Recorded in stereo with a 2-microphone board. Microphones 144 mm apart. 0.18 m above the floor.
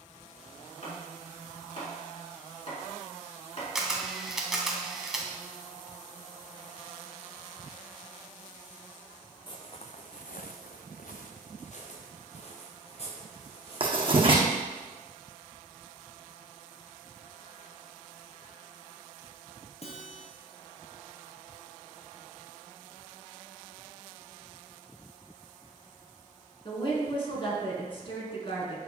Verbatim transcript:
The wind whistled up it and stirred the garbage.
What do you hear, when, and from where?
0.8 s chopping: 50° left (ahead or behind), 2.5 m
3.8 s a camera shutter: 5° right (ahead or behind), 1.0 m
9.5 s footsteps: 30° left (ahead or behind), 0.7 m; by 14.6 s 40° left (ahead or behind), 3 m
13.8 s writing: 40° right (ahead or behind), 1.6 m
19.8 s a guitar: 45° left (ahead or behind), 1.3 m
26.6 s a woman speaking: 40° left (ahead or behind), 1.9 m